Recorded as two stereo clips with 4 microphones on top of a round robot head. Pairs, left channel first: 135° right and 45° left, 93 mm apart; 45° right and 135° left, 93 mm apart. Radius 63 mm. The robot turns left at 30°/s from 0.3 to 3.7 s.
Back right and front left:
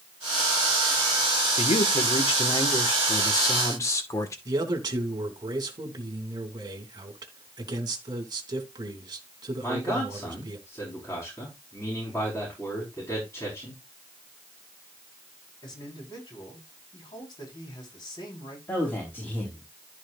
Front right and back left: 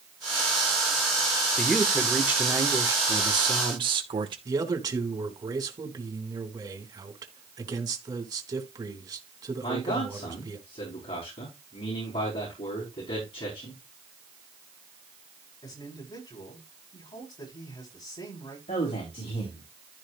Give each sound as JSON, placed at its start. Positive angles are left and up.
{"t": 1.6, "sound": "a man speaking", "azimuth_deg": -130, "distance_m": 2.0}
{"t": 4.5, "sound": "a man speaking", "azimuth_deg": 90, "distance_m": 3.0}
{"t": 9.6, "sound": "a man speaking", "azimuth_deg": -75, "distance_m": 6.0}
{"t": 15.6, "sound": "a man speaking", "azimuth_deg": -95, "distance_m": 5.5}
{"t": 18.7, "sound": "a man speaking", "azimuth_deg": -65, "distance_m": 4.5}